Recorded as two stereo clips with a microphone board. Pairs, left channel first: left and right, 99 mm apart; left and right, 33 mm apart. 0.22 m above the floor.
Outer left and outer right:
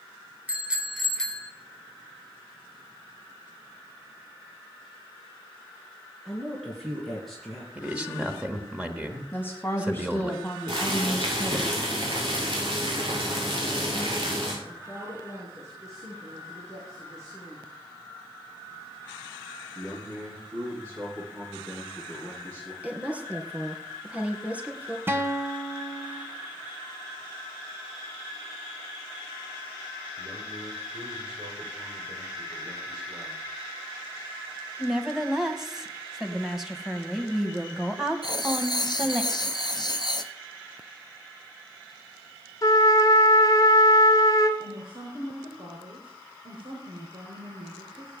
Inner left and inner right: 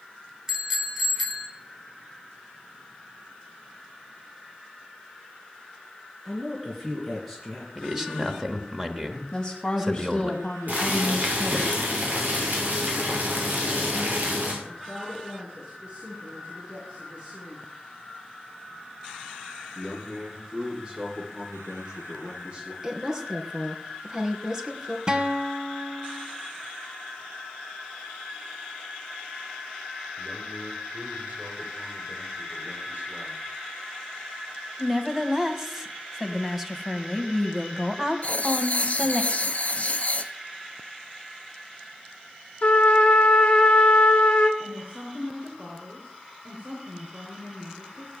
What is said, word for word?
I note a few extra. It is nothing, my dear, That's farther said the old lady. Upon the proud Atlantis was sinking into the depths of the sea. The young man threw himself upon the bench with a reckless look. It must, therefore, have had a brisker flow. Nevertheless, said the master firmly, we will go out on the lake.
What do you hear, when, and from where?
0.5 s a bicycle bell: 15° right (ahead or behind), 2 m; by 1.5 s 15° left (ahead or behind), 2 m
6.2 s a woman speaking: centre (ahead or behind), 3 m
7.8 s a man speaking: 10° right (ahead or behind), 1.5 m
9.3 s a woman speaking: 20° left (ahead or behind), 1.6 m
10.7 s boiling: 50° right (ahead or behind), 6.5 m
14.6 s a woman speaking: 30° right (ahead or behind), 7 m
19.8 s a man speaking: 30° right (ahead or behind), 9 m
22.8 s a woman speaking: 15° right (ahead or behind), 4 m
25.1 s a guitar: 20° right (ahead or behind), 1.4 m
30.2 s a man speaking: 55° right (ahead or behind), 6 m
34.8 s a woman speaking: 5° right (ahead or behind), 1.8 m
38.2 s writing: 45° left (ahead or behind), 1.1 m
42.6 s a trumpet: 35° left (ahead or behind), 1.9 m
44.6 s a woman speaking: 55° right (ahead or behind), 3.5 m